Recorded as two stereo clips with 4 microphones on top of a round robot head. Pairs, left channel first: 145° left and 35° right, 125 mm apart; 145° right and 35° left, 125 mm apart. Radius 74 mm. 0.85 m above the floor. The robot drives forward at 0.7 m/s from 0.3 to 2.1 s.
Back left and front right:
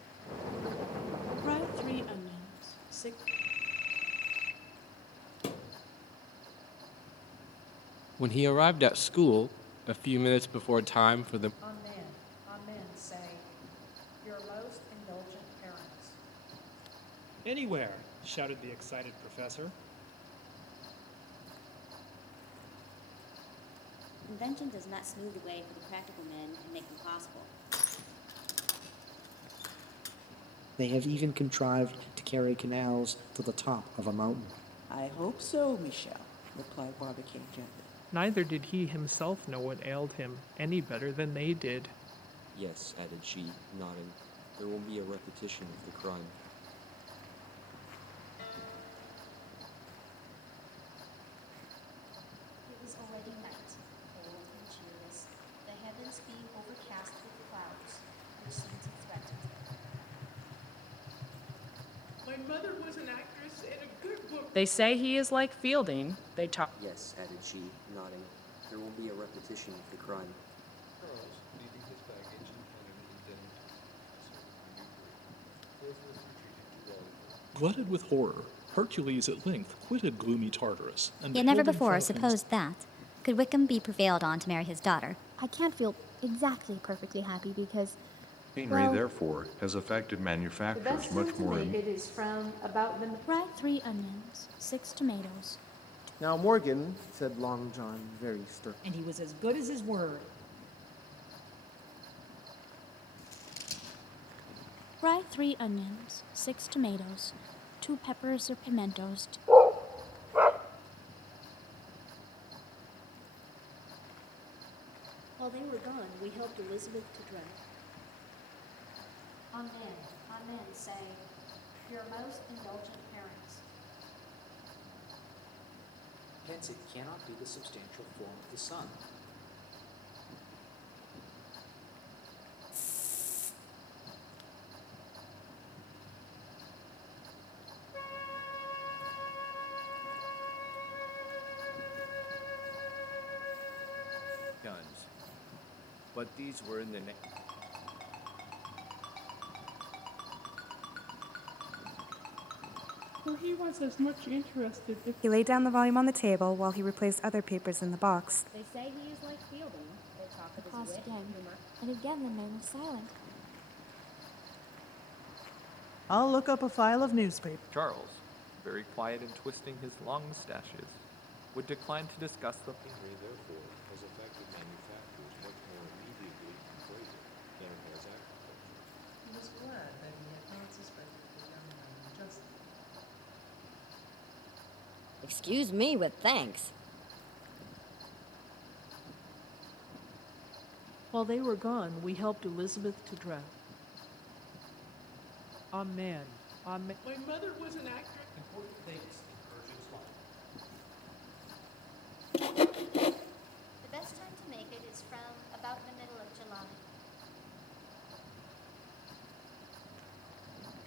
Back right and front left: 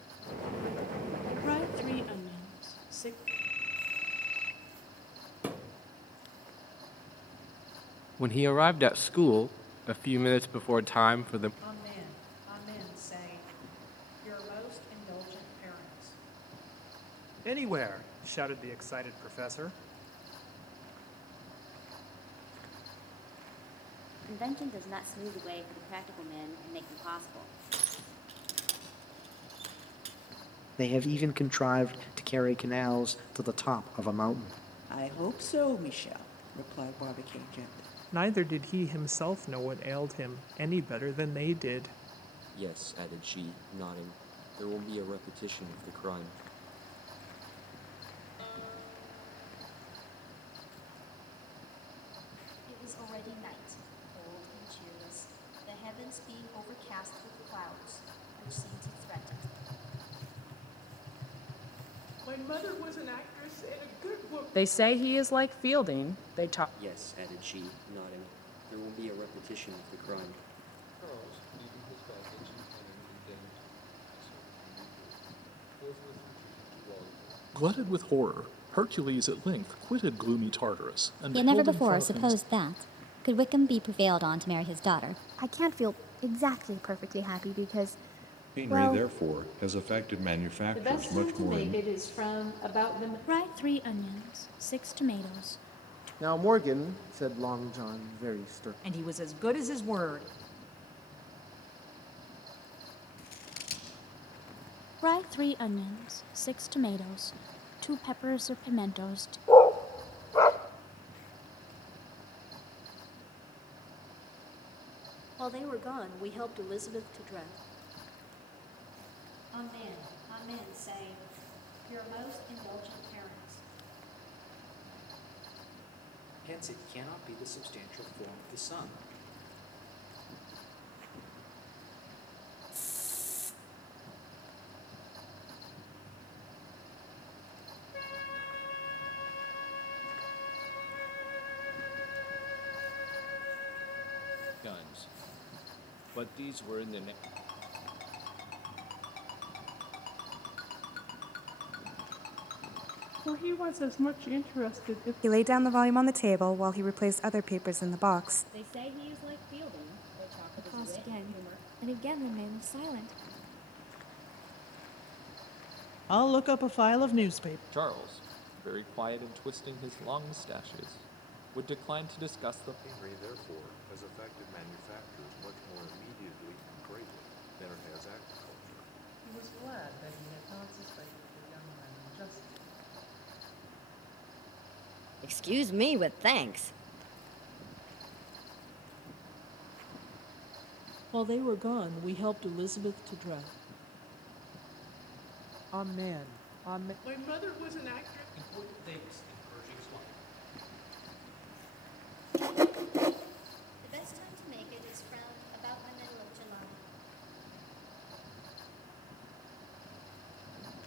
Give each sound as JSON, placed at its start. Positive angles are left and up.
{"t": 1.4, "sound": "a woman speaking", "azimuth_deg": -175, "distance_m": 1.9}
{"t": 3.3, "sound": "a phone ringing", "azimuth_deg": 135, "distance_m": 1.5}
{"t": 5.4, "sound": "a thud", "azimuth_deg": 110, "distance_m": 0.7}
{"t": 8.2, "sound": "a man speaking", "azimuth_deg": 140, "distance_m": 0.5}
{"t": 11.6, "sound": "a woman speaking", "azimuth_deg": -145, "distance_m": 5.5}
{"t": 17.4, "sound": "a man speaking", "azimuth_deg": -30, "distance_m": 1.3}
{"t": 24.3, "sound": "a woman speaking", "azimuth_deg": 115, "distance_m": 2.5}
{"t": 27.7, "sound": "crushing", "azimuth_deg": 80, "distance_m": 2.5}
{"t": 30.8, "sound": "a man speaking", "azimuth_deg": -65, "distance_m": 0.9}
{"t": 34.9, "sound": "a woman speaking", "azimuth_deg": -165, "distance_m": 1.6}
{"t": 38.1, "sound": "a woman speaking", "azimuth_deg": 20, "distance_m": 0.6}
{"t": 42.5, "sound": "a man speaking", "azimuth_deg": -5, "distance_m": 1.1}
{"t": 48.4, "sound": "a guitar", "azimuth_deg": 165, "distance_m": 5.5}
{"t": 52.7, "sound": "a woman speaking", "azimuth_deg": -90, "distance_m": 5.0}
{"t": 58.5, "sound": "tapping", "azimuth_deg": -120, "distance_m": 6.5}
{"t": 62.2, "sound": "a woman speaking", "azimuth_deg": 150, "distance_m": 4.0}
{"t": 64.5, "sound": "a woman speaking", "azimuth_deg": -130, "distance_m": 0.8}
{"t": 66.8, "sound": "a man speaking", "azimuth_deg": 30, "distance_m": 2.5}
{"t": 71.0, "sound": "a man speaking", "azimuth_deg": 165, "distance_m": 4.0}
{"t": 77.5, "sound": "a man speaking", "azimuth_deg": -15, "distance_m": 0.8}
{"t": 81.3, "sound": "a woman speaking", "azimuth_deg": 55, "distance_m": 0.7}
{"t": 85.4, "sound": "a woman speaking", "azimuth_deg": -10, "distance_m": 0.6}
{"t": 88.6, "sound": "a man speaking", "azimuth_deg": 50, "distance_m": 1.6}
{"t": 90.8, "sound": "a woman speaking", "azimuth_deg": -105, "distance_m": 3.0}
{"t": 93.3, "sound": "a woman speaking", "azimuth_deg": -155, "distance_m": 1.3}
{"t": 96.2, "sound": "a man speaking", "azimuth_deg": 90, "distance_m": 1.3}
{"t": 98.8, "sound": "a woman speaking", "azimuth_deg": -50, "distance_m": 1.3}
{"t": 103.2, "sound": "scissors", "azimuth_deg": -145, "distance_m": 4.5}
{"t": 105.0, "sound": "a woman speaking", "azimuth_deg": 170, "distance_m": 0.5}
{"t": 109.5, "sound": "a dog barking", "azimuth_deg": -100, "distance_m": 0.5}
{"t": 115.4, "sound": "a woman speaking", "azimuth_deg": -55, "distance_m": 2.5}
{"t": 119.5, "sound": "a woman speaking", "azimuth_deg": 85, "distance_m": 7.5}
{"t": 126.5, "sound": "a man speaking", "azimuth_deg": -160, "distance_m": 3.5}
{"t": 132.7, "sound": "a hiss", "azimuth_deg": 125, "distance_m": 1.8}
{"t": 137.9, "sound": "a flute", "azimuth_deg": -145, "distance_m": 3.0}
{"t": 144.6, "sound": "a man speaking", "azimuth_deg": -150, "distance_m": 1.2}
{"t": 147.2, "sound": "a ringtone", "azimuth_deg": -120, "distance_m": 5.0}
{"t": 153.2, "sound": "a woman speaking", "azimuth_deg": -70, "distance_m": 1.2}
{"t": 155.2, "sound": "a woman speaking", "azimuth_deg": 5, "distance_m": 0.6}
{"t": 158.5, "sound": "a woman speaking", "azimuth_deg": 30, "distance_m": 1.7}
{"t": 160.6, "sound": "a woman speaking", "azimuth_deg": 20, "distance_m": 1.7}
{"t": 166.1, "sound": "a woman speaking", "azimuth_deg": -150, "distance_m": 0.7}
{"t": 167.7, "sound": "a man speaking", "azimuth_deg": 35, "distance_m": 1.2}
{"t": 172.8, "sound": "a man speaking", "azimuth_deg": -75, "distance_m": 2.5}
{"t": 179.2, "sound": "a woman speaking", "azimuth_deg": 135, "distance_m": 6.0}
{"t": 185.2, "sound": "a woman speaking", "azimuth_deg": 10, "distance_m": 0.5}
{"t": 191.1, "sound": "a woman speaking", "azimuth_deg": 45, "distance_m": 1.0}
{"t": 195.7, "sound": "a woman speaking", "azimuth_deg": 30, "distance_m": 0.8}
{"t": 197.0, "sound": "a woman speaking", "azimuth_deg": -170, "distance_m": 3.0}
{"t": 198.3, "sound": "a man speaking", "azimuth_deg": -140, "distance_m": 7.0}
{"t": 202.3, "sound": "sawing", "azimuth_deg": 105, "distance_m": 1.2}
{"t": 203.8, "sound": "a woman speaking", "azimuth_deg": 65, "distance_m": 4.0}